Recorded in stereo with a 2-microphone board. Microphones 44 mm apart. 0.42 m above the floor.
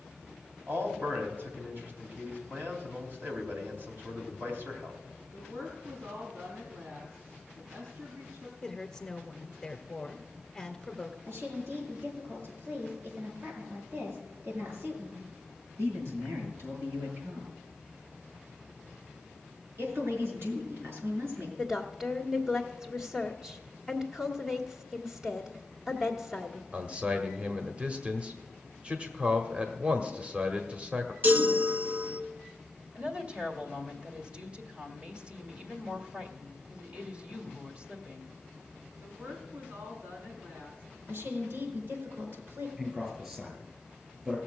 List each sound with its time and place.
0.7 s a man speaking: 50° right (ahead or behind), 3.5 m
5.3 s a woman speaking: 60° right (ahead or behind), 3.5 m
8.6 s a woman speaking: 10° left (ahead or behind), 1.7 m
11.3 s a woman speaking: 60° right (ahead or behind), 7.5 m
15.8 s a man speaking: 70° right (ahead or behind), 6.5 m
19.8 s a woman speaking: 65° right (ahead or behind), 6 m
21.6 s a woman speaking: 15° right (ahead or behind), 1.6 m
26.7 s a man speaking: 25° right (ahead or behind), 1.4 m
31.2 s a chime: 45° right (ahead or behind), 1.0 m
33.0 s a woman speaking: 30° right (ahead or behind), 1.9 m
39.0 s a woman speaking: 60° right (ahead or behind), 4.5 m
41.1 s a woman speaking: 70° right (ahead or behind), 4 m
42.8 s a man speaking: 15° right (ahead or behind), 7 m